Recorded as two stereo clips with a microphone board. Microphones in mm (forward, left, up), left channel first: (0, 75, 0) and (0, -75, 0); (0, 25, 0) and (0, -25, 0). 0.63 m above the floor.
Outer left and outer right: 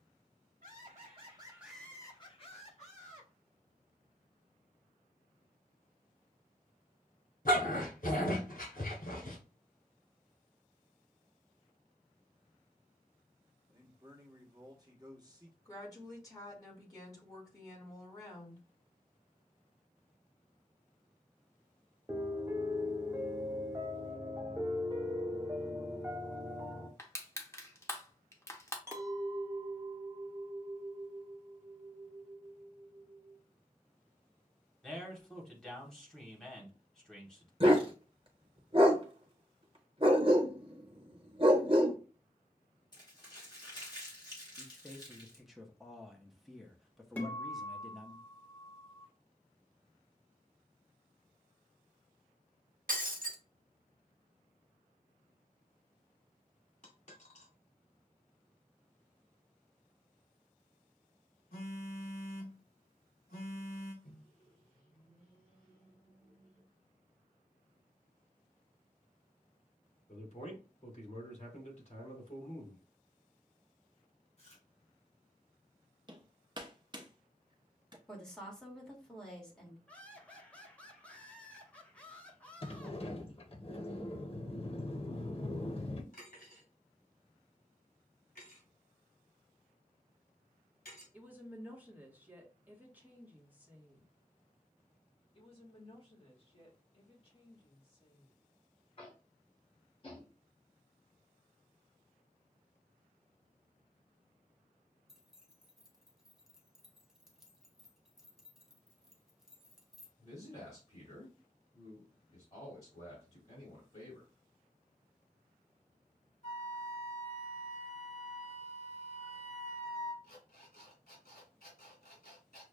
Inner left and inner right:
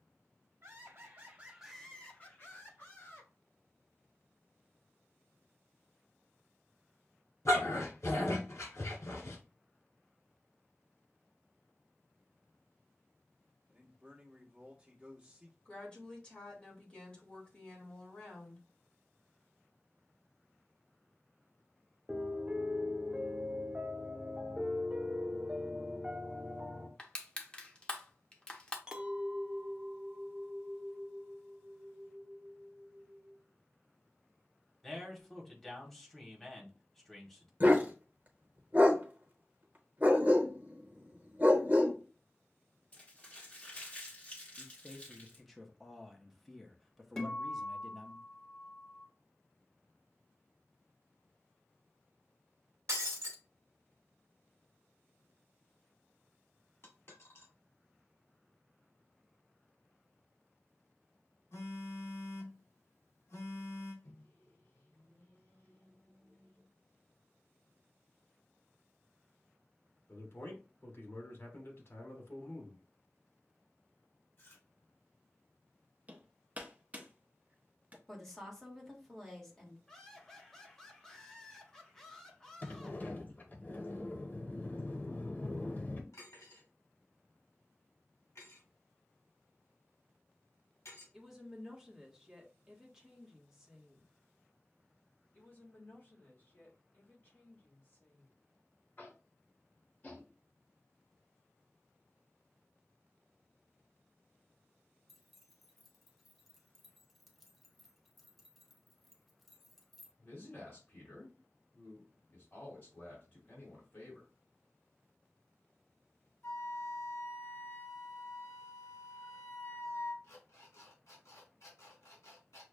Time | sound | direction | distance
0.6 | laughter | 65° right (ahead or behind) | 1.2 m
7.5 | a dog barking | 70° left (ahead or behind) | 1.9 m
13.7 | a man speaking | 25° right (ahead or behind) | 0.9 m
15.7 | a woman speaking | 25° left (ahead or behind) | 1.5 m
22.1 | a piano | 20° right (ahead or behind) | 0.9 m
27.0 | crushing | 20° left (ahead or behind) | 0.6 m
28.9 | a clink | 20° right (ahead or behind) | 0.7 m
34.8 | a man speaking | 5° left (ahead or behind) | 1.1 m
37.6 | a dog barking | 35° right (ahead or behind) | 0.8 m
42.9 | crumpling | 30° left (ahead or behind) | 1.4 m
44.6 | a man speaking | centre (ahead or behind) | 0.7 m
47.2 | a guitar | 10° left (ahead or behind) | 1.0 m
52.9 | breaking glass | 70° right (ahead or behind) | 0.7 m
56.8 | a dropped coin | 50° left (ahead or behind) | 1.7 m
61.5 | a phone buzzing | 80° left | 1.4 m
64.0 | a microwave | 75° left (ahead or behind) | 2.5 m
70.1 | a man speaking | 50° left (ahead or behind) | 1.9 m
74.4 | chewing | 50° left (ahead or behind) | 1.7 m
76.1 | hammering | 30° right (ahead or behind) | 0.7 m
78.1 | a woman speaking | 5° left (ahead or behind) | 1.3 m
79.9 | laughter | 10° left (ahead or behind) | 1.0 m
82.6 | a sliding door | 40° left (ahead or behind) | 0.7 m
86.1 | cutlery clinking | 75° left (ahead or behind) | 2.0 m
91.1 | a woman speaking | 10° right (ahead or behind) | 1.2 m
95.3 | a woman speaking | 40° left (ahead or behind) | 1.3 m
99.0 | tapping | 40° left (ahead or behind) | 1.5 m
105.1 | keys jangling | centre (ahead or behind) | 0.7 m
110.2 | a man speaking | 45° left (ahead or behind) | 3 m
116.4 | a flute | 55° left (ahead or behind) | 1.5 m
120.2 | an alarm clock | 75° left (ahead or behind) | 2.5 m